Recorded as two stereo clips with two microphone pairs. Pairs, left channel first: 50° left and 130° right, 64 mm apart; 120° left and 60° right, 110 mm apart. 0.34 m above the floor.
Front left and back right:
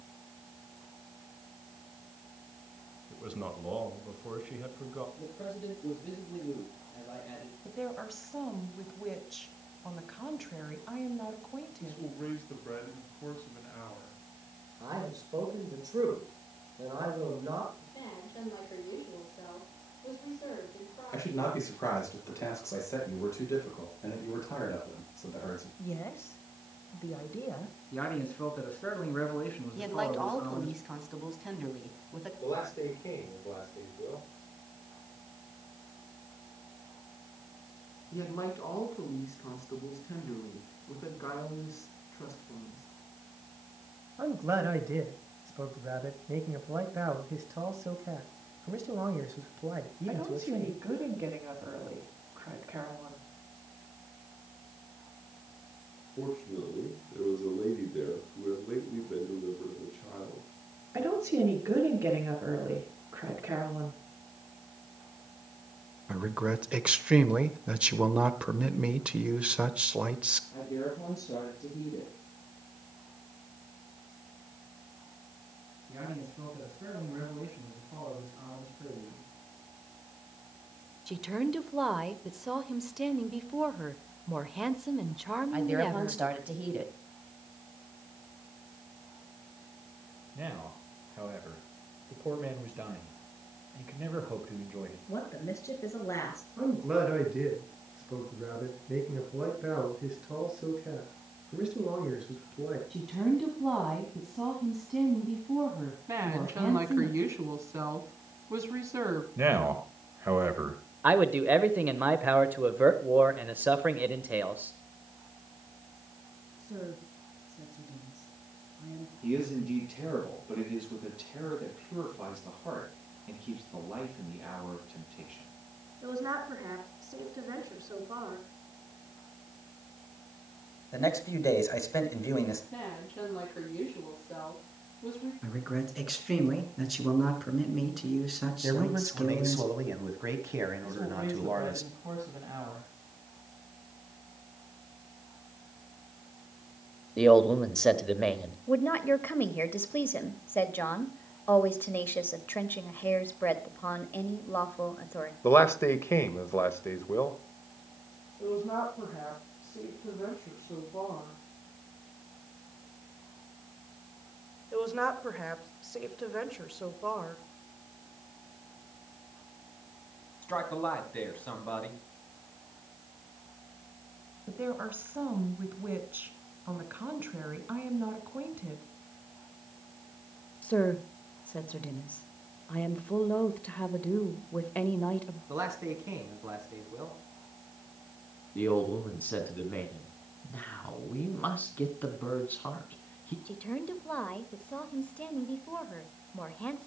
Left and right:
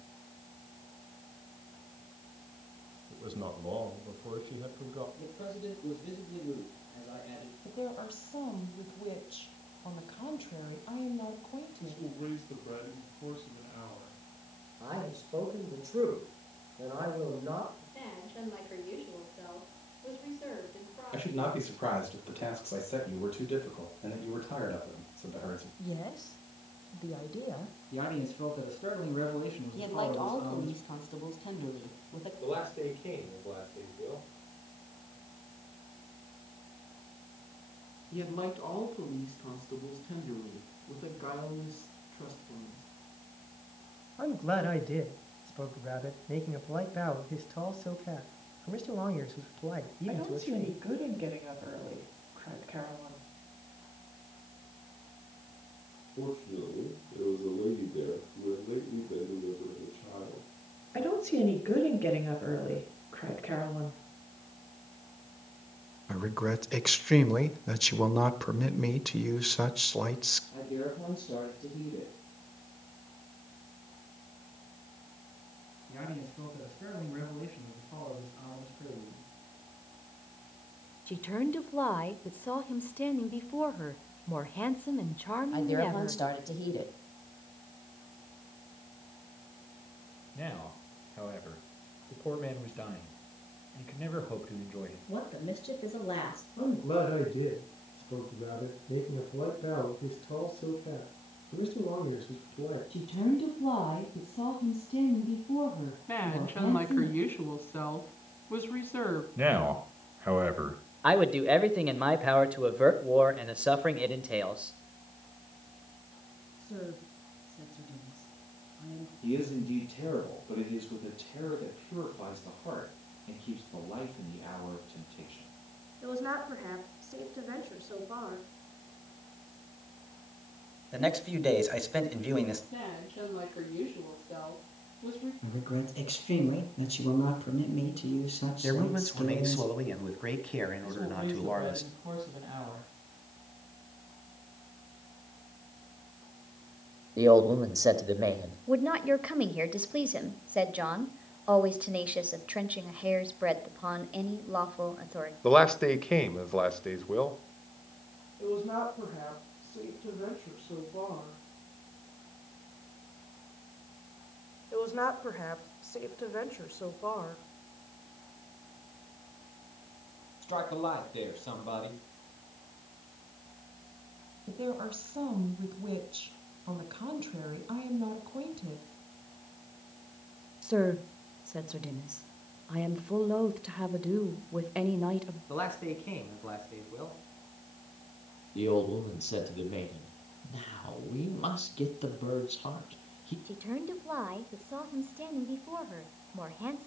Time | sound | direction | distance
3.1 | a man speaking | 65° right | 1.9 m
5.2 | a man speaking | 120° left | 10 m
7.7 | a woman speaking | 140° left | 2 m
11.8 | a man speaking | 115° left | 6 m
14.8 | a man speaking | 120° right | 5 m
17.9 | a woman speaking | 60° left | 6 m
21.1 | a man speaking | 90° left | 8 m
25.8 | a woman speaking | 80° left | 1.6 m
27.9 | a man speaking | 115° left | 4 m
29.8 | a man speaking | 145° left | 2.5 m
32.4 | a man speaking | 90° left | 10 m
38.1 | a man speaking | 85° left | 4.5 m
44.2 | a man speaking | 160° right | 1.5 m
50.1 | a woman speaking | 120° right | 2.5 m
56.2 | a man speaking | 140° left | 6 m
60.9 | a woman speaking | 170° right | 5.5 m
66.1 | a man speaking | 155° right | 1.0 m
70.5 | a woman speaking | 80° left | 5 m
75.9 | a man speaking | 165° right | 7 m
81.1 | a woman speaking | 155° left | 0.8 m
85.5 | a woman speaking | 170° left | 2 m
90.3 | a man speaking | 170° right | 1.6 m
95.1 | a woman speaking | 90° left | 4.5 m
96.6 | a man speaking | 155° left | 5 m
102.9 | a woman speaking | 140° left | 3 m
106.1 | a woman speaking | 170° right | 2.5 m
109.4 | a man speaking | 120° right | 1.5 m
111.0 | a man speaking | 130° right | 0.9 m
116.6 | a woman speaking | 160° right | 4.5 m
119.2 | a man speaking | 155° left | 9 m
126.0 | a woman speaking | 120° right | 3.5 m
130.9 | a man speaking | 25° left | 2.0 m
132.7 | a woman speaking | 125° left | 10 m
135.4 | a man speaking | 140° left | 4 m
138.6 | a man speaking | 160° right | 2.0 m
140.8 | a man speaking | 100° right | 3 m
147.2 | a man speaking | 25° right | 1.1 m
148.7 | a woman speaking | 15° left | 1.2 m
155.4 | a man speaking | 40° left | 1.1 m
158.4 | a woman speaking | 95° left | 9.5 m
164.7 | a woman speaking | 150° left | 1.2 m
170.4 | a man speaking | 115° left | 3 m
174.5 | a woman speaking | 80° right | 2 m
180.6 | a woman speaking | 15° left | 1.1 m
185.5 | a man speaking | 170° right | 3.5 m
188.6 | a man speaking | 110° left | 2.5 m
193.4 | a woman speaking | straight ahead | 1.1 m